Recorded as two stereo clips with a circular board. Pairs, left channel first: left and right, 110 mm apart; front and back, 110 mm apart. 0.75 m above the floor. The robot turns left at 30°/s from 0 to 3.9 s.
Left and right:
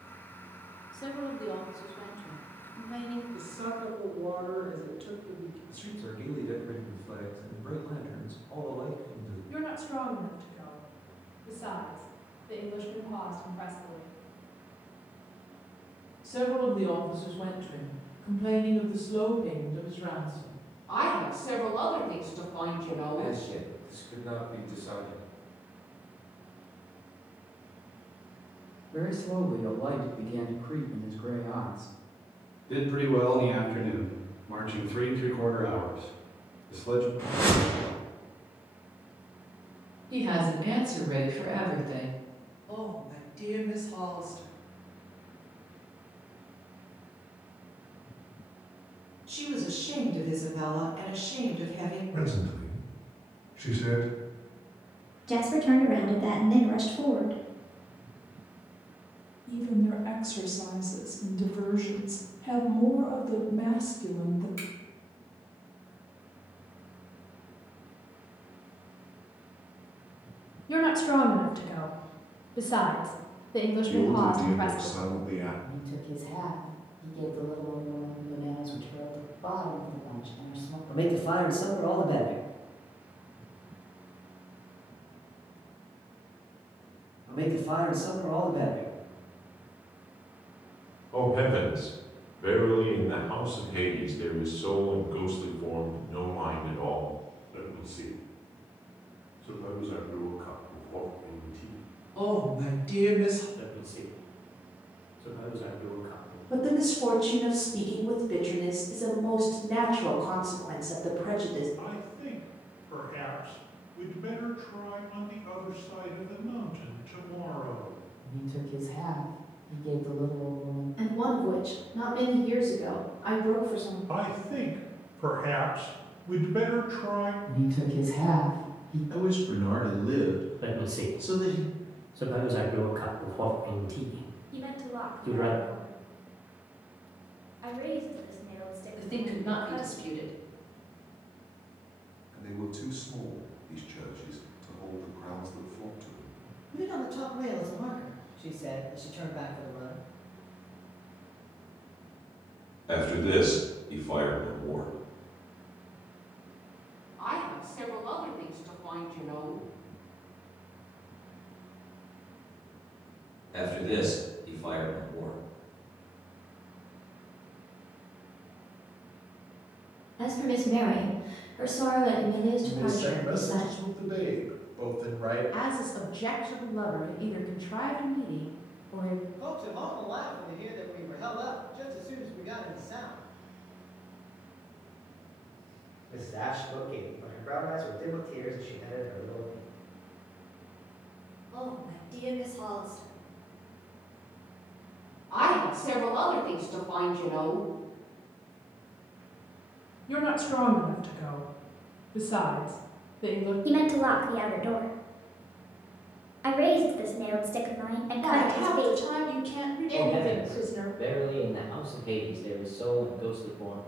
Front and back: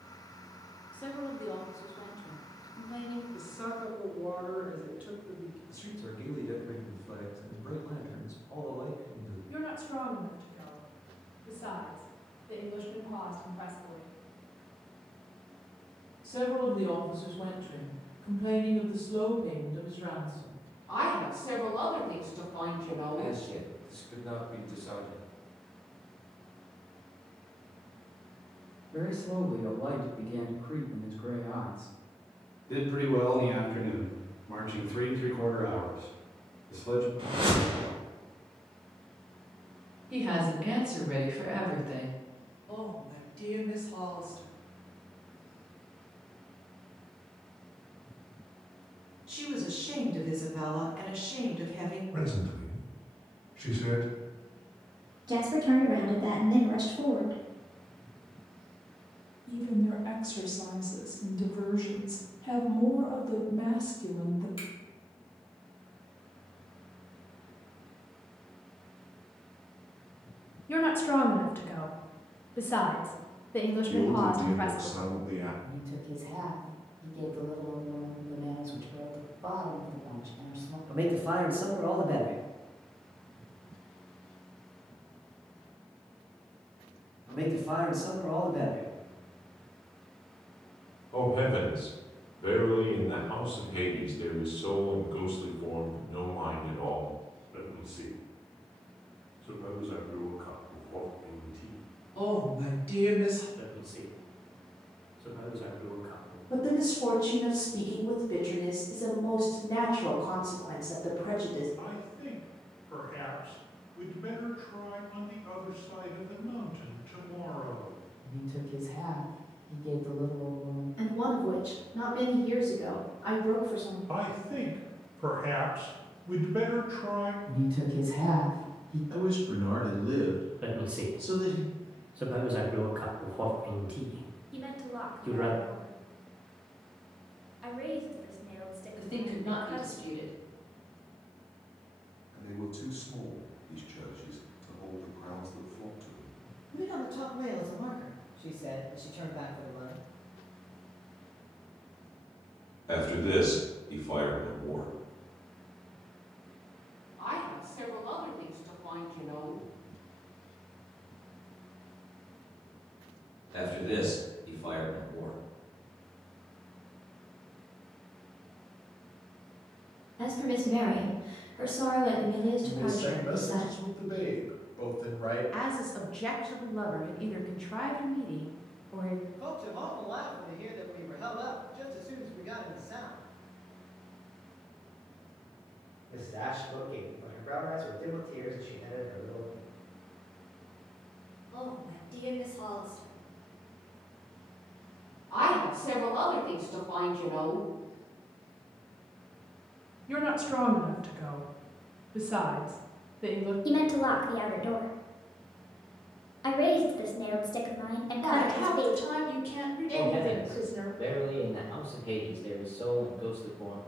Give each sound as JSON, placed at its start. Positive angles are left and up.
{"t": 0.9, "sound": "a woman speaking", "azimuth_deg": 70, "distance_m": 0.6}
{"t": 3.3, "sound": "a woman speaking", "azimuth_deg": -90, "distance_m": 0.7}
{"t": 5.7, "sound": "a man speaking", "azimuth_deg": 35, "distance_m": 0.9}
{"t": 9.5, "sound": "a woman speaking", "azimuth_deg": 30, "distance_m": 1.8}
{"t": 16.2, "sound": "a woman speaking", "azimuth_deg": 40, "distance_m": 1.1}
{"t": 20.9, "sound": "a woman speaking", "azimuth_deg": 40, "distance_m": 1.1}
{"t": 23.2, "sound": "a man speaking", "azimuth_deg": 80, "distance_m": 1.9}
{"t": 28.9, "sound": "a man speaking", "azimuth_deg": 75, "distance_m": 1.3}
{"t": 32.7, "sound": "a man speaking", "azimuth_deg": 60, "distance_m": 1.4}
{"t": 37.2, "sound": "a whoosh", "azimuth_deg": 155, "distance_m": 1.1}
{"t": 40.1, "sound": "a woman speaking", "azimuth_deg": -100, "distance_m": 1.0}
{"t": 42.7, "sound": "a woman speaking", "azimuth_deg": 35, "distance_m": 1.7}
{"t": 49.3, "sound": "a woman speaking", "azimuth_deg": -100, "distance_m": 1.3}
{"t": 52.1, "sound": "a man speaking", "azimuth_deg": 80, "distance_m": 1.6}
{"t": 55.3, "sound": "a woman speaking", "azimuth_deg": -175, "distance_m": 1.0}
{"t": 59.5, "sound": "a woman speaking", "azimuth_deg": 45, "distance_m": 1.1}
{"t": 64.6, "sound": "a finger snap", "azimuth_deg": 25, "distance_m": 1.1}
{"t": 70.7, "sound": "a woman speaking", "azimuth_deg": 65, "distance_m": 0.6}
{"t": 73.9, "sound": "a man speaking", "azimuth_deg": 160, "distance_m": 1.1}
{"t": 75.6, "sound": "a woman speaking", "azimuth_deg": 120, "distance_m": 1.3}
{"t": 80.9, "sound": "a man speaking", "azimuth_deg": 110, "distance_m": 0.7}
{"t": 87.3, "sound": "a man speaking", "azimuth_deg": -90, "distance_m": 1.1}
{"t": 91.1, "sound": "a man speaking", "azimuth_deg": 35, "distance_m": 1.4}
{"t": 97.5, "sound": "a man speaking", "azimuth_deg": 70, "distance_m": 1.8}
{"t": 102.2, "sound": "a woman speaking", "azimuth_deg": 20, "distance_m": 1.8}
{"t": 103.6, "sound": "a man speaking", "azimuth_deg": 85, "distance_m": 1.7}
{"t": 106.5, "sound": "a woman speaking", "azimuth_deg": 0, "distance_m": 0.8}
{"t": 111.8, "sound": "a man speaking", "azimuth_deg": 75, "distance_m": 1.6}
{"t": 118.2, "sound": "a woman speaking", "azimuth_deg": 130, "distance_m": 1.2}
{"t": 121.0, "sound": "a woman speaking", "azimuth_deg": 50, "distance_m": 1.6}
{"t": 124.1, "sound": "a man speaking", "azimuth_deg": -130, "distance_m": 0.6}
{"t": 127.5, "sound": "a woman speaking", "azimuth_deg": 170, "distance_m": 1.7}
{"t": 129.1, "sound": "a man speaking", "azimuth_deg": 150, "distance_m": 1.4}
{"t": 130.6, "sound": "a man speaking", "azimuth_deg": -110, "distance_m": 0.7}
{"t": 134.5, "sound": "a woman speaking", "azimuth_deg": -95, "distance_m": 0.7}
{"t": 139.0, "sound": "a woman speaking", "azimuth_deg": 30, "distance_m": 1.7}
{"t": 142.3, "sound": "a man speaking", "azimuth_deg": 15, "distance_m": 1.3}
{"t": 146.7, "sound": "a man speaking", "azimuth_deg": 5, "distance_m": 1.5}
{"t": 152.9, "sound": "a man speaking", "azimuth_deg": 50, "distance_m": 1.1}
{"t": 157.2, "sound": "a woman speaking", "azimuth_deg": 15, "distance_m": 1.4}
{"t": 163.5, "sound": "a man speaking", "azimuth_deg": 30, "distance_m": 1.6}
{"t": 170.2, "sound": "a woman speaking", "azimuth_deg": 45, "distance_m": 1.6}
{"t": 172.6, "sound": "a man speaking", "azimuth_deg": -40, "distance_m": 0.8}
{"t": 175.5, "sound": "a woman speaking", "azimuth_deg": 85, "distance_m": 0.5}
{"t": 179.3, "sound": "a man speaking", "azimuth_deg": -110, "distance_m": 1.0}
{"t": 186.1, "sound": "a man speaking", "azimuth_deg": 40, "distance_m": 1.5}
{"t": 191.5, "sound": "a woman speaking", "azimuth_deg": -20, "distance_m": 0.7}
{"t": 195.3, "sound": "a woman speaking", "azimuth_deg": 30, "distance_m": 1.5}
{"t": 200.1, "sound": "a woman speaking", "azimuth_deg": 100, "distance_m": 0.6}
{"t": 203.7, "sound": "a woman speaking", "azimuth_deg": -30, "distance_m": 0.6}
{"t": 208.2, "sound": "a woman speaking", "azimuth_deg": 70, "distance_m": 1.9}
{"t": 209.9, "sound": "a man speaking", "azimuth_deg": 60, "distance_m": 1.4}